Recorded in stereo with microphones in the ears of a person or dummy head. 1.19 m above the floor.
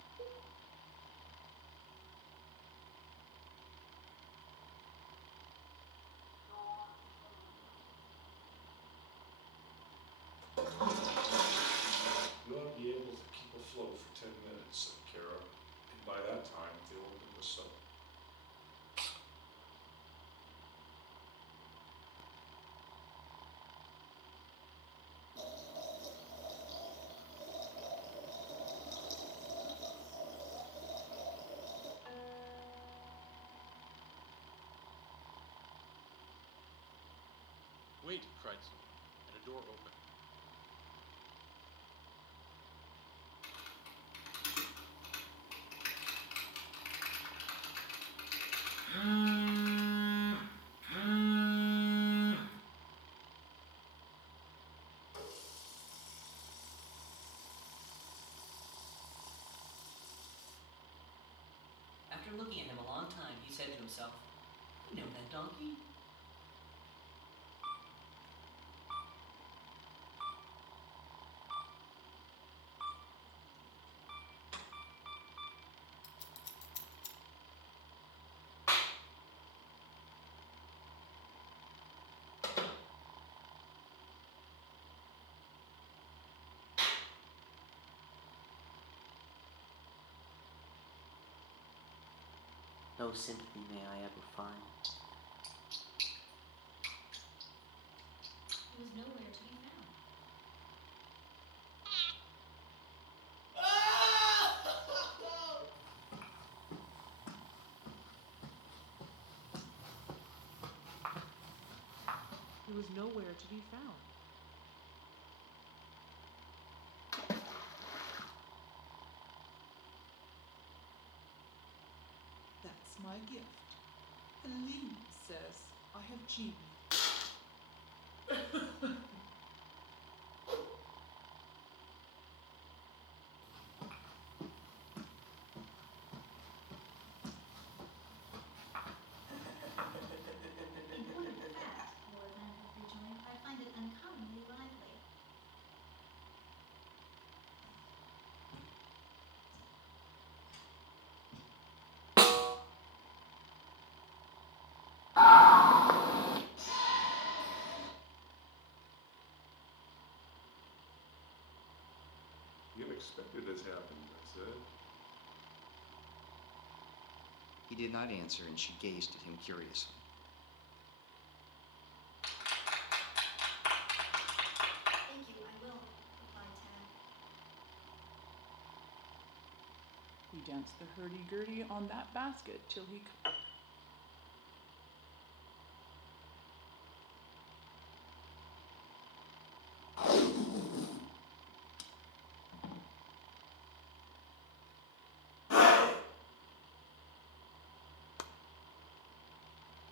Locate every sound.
0.2 s a cowbell: 25° right (ahead or behind), 0.9 m
6.5 s a sliding door: 35° left (ahead or behind), 0.9 m
10.6 s a toilet flushing: 80° right, 1.3 m
12.4 s a man speaking: 35° right (ahead or behind), 4.5 m
19.0 s tearing paper: 45° right (ahead or behind), 1.0 m
25.4 s boiling: 15° left (ahead or behind), 3 m
32.0 s a guitar: 5° left (ahead or behind), 3 m
38.0 s a man speaking: 20° right (ahead or behind), 0.8 m
43.4 s typing on a keyboard: 85° left, 2.0 m
48.8 s a phone buzzing: 10° right (ahead or behind), 4 m
55.1 s a running tap: 70° left (ahead or behind), 3 m
62.1 s a man speaking: 10° right (ahead or behind), 6 m
67.6 s a camera shutter: 5° right (ahead or behind), 0.7 m
74.5 s chopping: 20° right (ahead or behind), 6 m
76.0 s scissors: 55° left (ahead or behind), 1.1 m
78.7 s a clap: 15° left (ahead or behind), 1.4 m
82.4 s a door slam: 20° left (ahead or behind), 1.6 m
86.8 s a clap: 45° right (ahead or behind), 4.5 m
93.0 s a man speaking: 10° left (ahead or behind), 1.1 m
94.8 s a splash: 20° right (ahead or behind), 5.5 m
98.7 s a woman speaking: 25° right (ahead or behind), 4.5 m
101.8 s breathing: 55° right (ahead or behind), 0.7 m
103.5 s crying: 30° right (ahead or behind), 5 m
105.7 s footsteps: 55° left (ahead or behind), 3.5 m; by 112.6 s 20° right (ahead or behind), 4 m
112.7 s a woman speaking: 75° right (ahead or behind), 0.5 m
117.1 s a splash: 20° left (ahead or behind), 0.8 m
122.6 s a woman speaking: 15° left (ahead or behind), 1.2 m
126.9 s a gunshot: 60° left (ahead or behind), 0.7 m
128.3 s a giggle: 30° left (ahead or behind), 2.5 m
130.5 s a whoosh: 30° right (ahead or behind), 2.5 m
133.4 s footsteps: centre (ahead or behind), 2 m; by 140.3 s 20° right (ahead or behind), 5.5 m
139.3 s laughter: 30° right (ahead or behind), 6 m
140.9 s a woman speaking: 35° right (ahead or behind), 6 m
147.6 s a whoosh: 45° left (ahead or behind), 3 m
152.2 s a snare drum: 20° right (ahead or behind), 0.6 m
155.2 s a scream: 20° left (ahead or behind), 1.4 m
156.6 s a shout: 55° left (ahead or behind), 2.5 m
162.7 s a man speaking: 60° left (ahead or behind), 1.2 m
167.7 s a man speaking: 75° left (ahead or behind), 0.7 m
172.2 s a clap: 55° left (ahead or behind), 2 m
175.1 s a woman speaking: 25° right (ahead or behind), 6.5 m
180.3 s a woman speaking: 15° right (ahead or behind), 0.5 m
183.2 s a piano: 10° left (ahead or behind), 0.6 m
190.0 s tape being pulled: 65° left (ahead or behind), 0.7 m
195.5 s a scream: 70° left (ahead or behind), 1.5 m
198.2 s chopping: 70° left (ahead or behind), 0.6 m